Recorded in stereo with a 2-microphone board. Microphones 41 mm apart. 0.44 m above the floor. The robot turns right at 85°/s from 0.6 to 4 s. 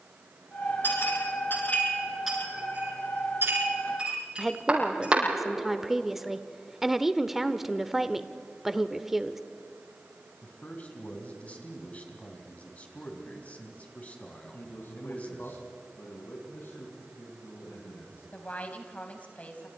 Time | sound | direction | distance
0.8 | a clink | 65° left (ahead or behind) | 9 m
4.4 | a woman speaking | 5° right (ahead or behind) | 0.9 m
10.4 | a man speaking | 40° left (ahead or behind) | 3.5 m
14.5 | a man speaking | 75° left (ahead or behind) | 6 m
18.3 | a woman speaking | 40° left (ahead or behind) | 2.5 m